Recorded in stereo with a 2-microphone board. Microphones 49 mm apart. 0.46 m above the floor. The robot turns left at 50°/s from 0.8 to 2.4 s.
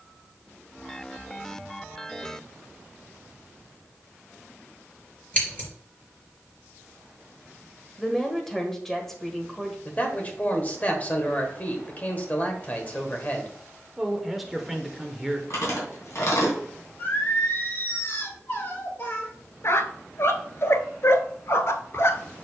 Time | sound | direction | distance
5.3 | scissors | 30° left (ahead or behind) | 4 m
8.0 | a woman speaking | 5° left (ahead or behind) | 1.5 m
9.8 | a man speaking | 30° left (ahead or behind) | 1.5 m
14.0 | a man speaking | 5° right (ahead or behind) | 1.2 m
15.5 | chewing | 65° left (ahead or behind) | 3 m
17.0 | singing | 45° left (ahead or behind) | 1.5 m
19.6 | a squeak | 60° left (ahead or behind) | 0.7 m